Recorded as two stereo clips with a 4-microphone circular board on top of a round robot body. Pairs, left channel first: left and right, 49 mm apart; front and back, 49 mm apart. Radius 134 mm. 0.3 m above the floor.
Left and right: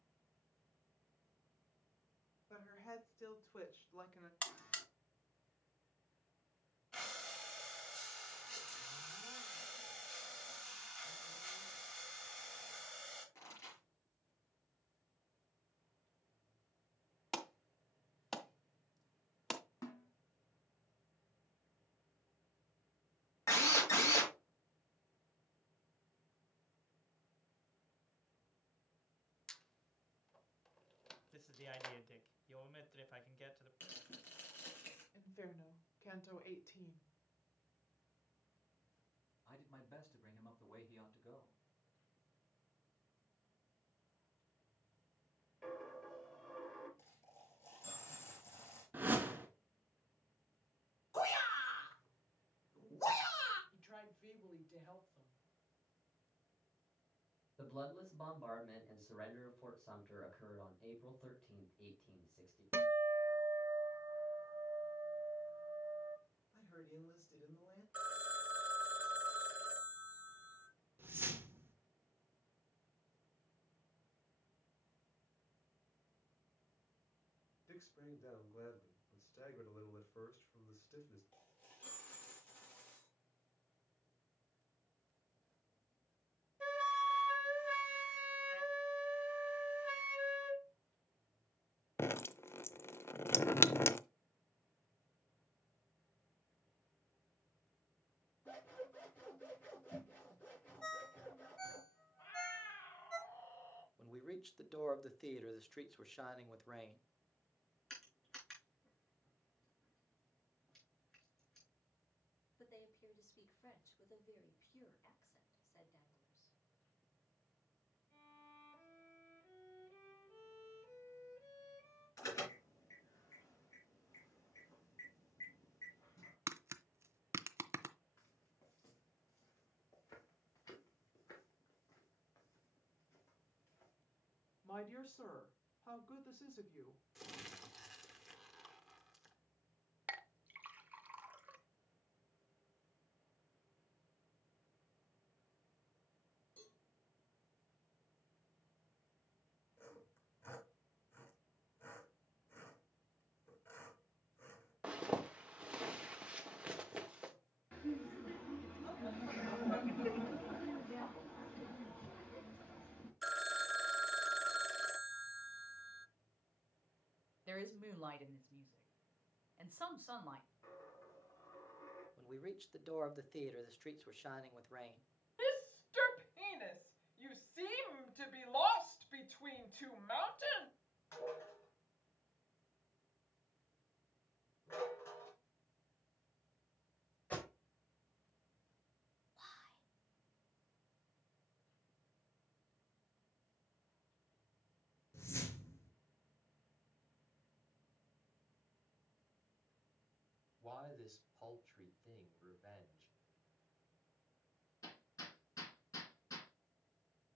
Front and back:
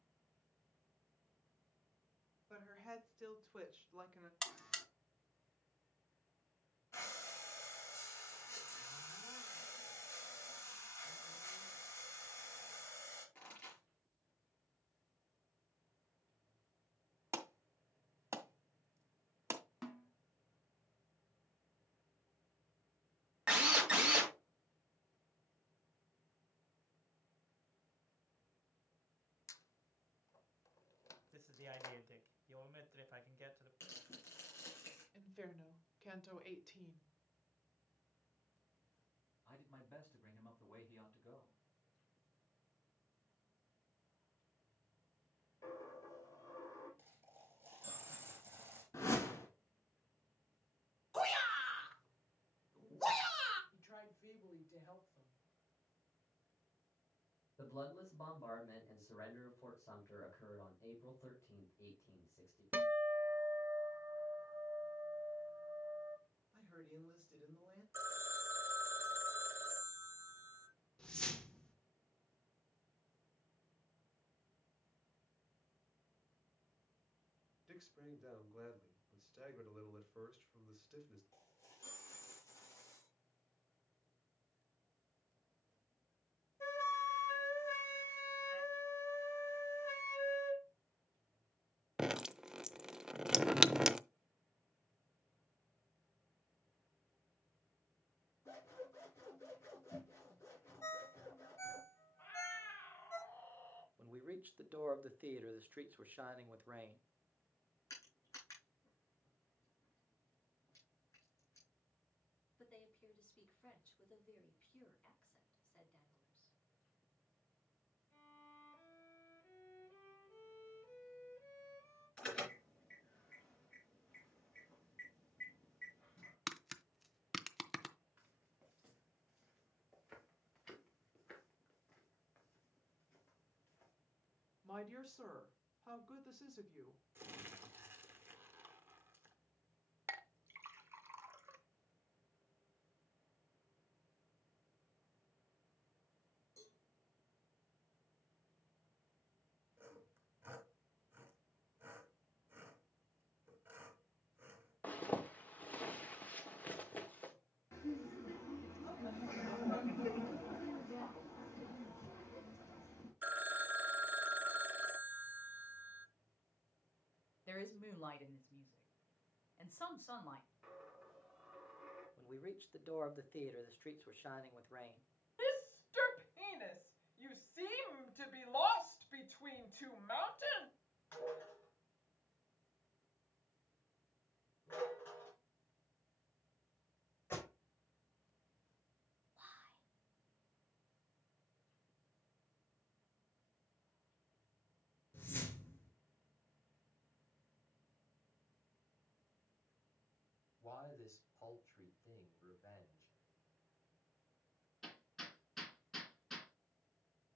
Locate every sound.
2.5 s a woman speaking: 100° left, 3 m; by 4.3 s 165° left, 1.3 m
4.4 s a buzzer: 65° left, 1.3 m
6.9 s breathing: 10° left, 2.5 m
13.3 s a pop: 60° left, 5 m
17.3 s an alarm: 170° left, 1.1 m
19.8 s a snare drum: 95° left, 2.5 m
23.5 s a drill: 110° left, 3 m
29.5 s a squeak: 10° left, 0.5 m
31.3 s a man speaking: 175° left, 1.5 m
33.8 s tearing paper: 40° left, 3 m
35.1 s a woman speaking: 90° left, 1.6 m
39.5 s a man speaking: 60° left, 6.5 m
45.6 s a dropped coin: 5° left, 3 m
47.0 s a dropped coin: 135° left, 3.5 m
48.9 s a whoosh: 30° right, 1.0 m
51.1 s a shout: 85° left, 3 m
53.7 s a woman speaking: 15° left, 3.5 m
57.6 s a man speaking: 15° left, 3.5 m
62.7 s a guitar: 130° right, 0.7 m
66.5 s a man speaking: 105° left, 2.5 m
67.9 s a phone ringing: 155° right, 1.2 m
71.0 s a whoosh: 65° right, 1.1 m
77.7 s a man speaking: 100° left, 2.5 m
81.3 s a dropped coin: 25° left, 3 m
86.6 s a flute: 20° right, 1.5 m
92.0 s dripping: 105° left, 0.5 m
98.5 s scissors: 35° left, 4.5 m
100.8 s a ringtone: 15° left, 1.7 m
102.2 s a cat meowing: 55° left, 1.9 m
104.0 s a man speaking: 170° left, 1.2 m
107.9 s crushing: 10° left, 5.5 m
112.6 s a woman speaking: 65° left, 4.5 m
118.1 s a violin: 50° left, 5.5 m
122.2 s an alarm: 70° left, 4 m
126.5 s tapping: 90° right, 0.6 m
128.2 s footsteps: 120° left, 2.5 m; by 133.9 s 50° left, 3 m
134.6 s a woman speaking: 105° left, 1.8 m
137.2 s crumpling: 175° right, 1.4 m
140.1 s a clink: 145° right, 0.8 m
146.6 s a cowbell: 30° left, 4 m
149.8 s sawing: 130° left, 2.5 m
154.8 s a zipper: 30° right, 1.2 m
157.7 s laughter: 30° left, 3.5 m
163.2 s a phone ringing: 170° right, 0.6 m
167.5 s a woman speaking: 35° right, 1.7 m
170.6 s a dropped coin: 100° left, 2.5 m
172.2 s a man speaking: 5° left, 1.3 m
175.4 s a shout: 35° left, 1.7 m
181.1 s dishes clattering: 50° left, 3.5 m
187.3 s an alarm: 35° left, 3.5 m
189.4 s whispering: 170° left, 1.1 m
195.1 s a whoosh: 50° left, 1.5 m
200.6 s a man speaking: straight ahead, 3 m
204.8 s hammering: 85° left, 3 m